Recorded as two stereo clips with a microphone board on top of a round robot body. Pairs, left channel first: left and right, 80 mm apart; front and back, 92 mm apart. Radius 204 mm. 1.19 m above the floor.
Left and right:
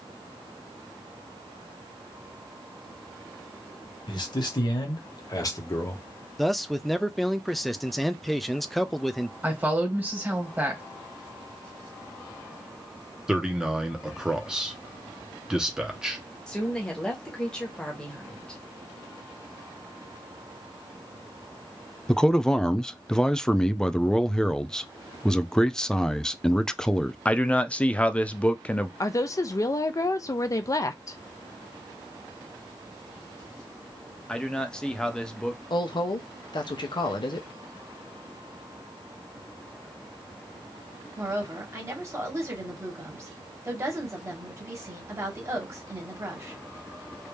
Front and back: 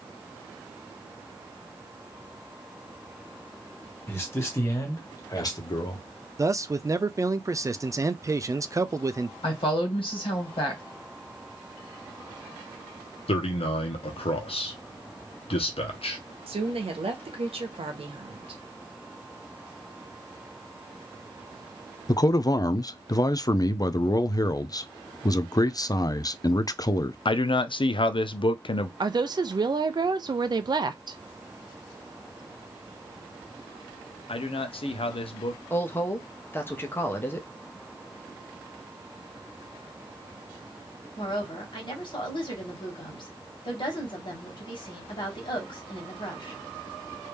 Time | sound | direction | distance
4.1 | a man speaking | 65° left | 1.7 m
6.4 | a man speaking | straight behind | 0.6 m
9.4 | a woman speaking | 20° right | 1.9 m
13.3 | a man speaking | 5° right | 1.1 m
16.5 | a woman speaking | 170° left | 1.0 m
22.1 | a man speaking | 10° left | 0.6 m
27.2 | a man speaking | 15° left | 0.5 m
29.0 | a woman speaking | 140° left | 0.5 m
34.3 | a man speaking | 10° left | 0.8 m
35.7 | a woman speaking | 65° left | 0.9 m
41.2 | a woman speaking | 35° right | 1.8 m